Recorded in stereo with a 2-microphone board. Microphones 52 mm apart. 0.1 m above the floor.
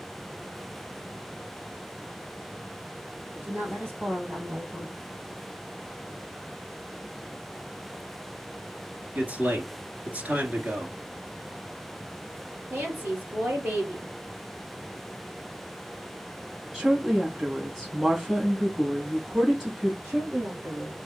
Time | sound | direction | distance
3.3 | a woman speaking | 35° right (ahead or behind) | 4 m
9.2 | a man speaking | 30° right (ahead or behind) | 1.4 m
12.7 | a woman speaking | 35° right (ahead or behind) | 2.5 m
16.7 | a woman speaking | 15° right (ahead or behind) | 3 m
20.0 | a woman speaking | 50° right (ahead or behind) | 2 m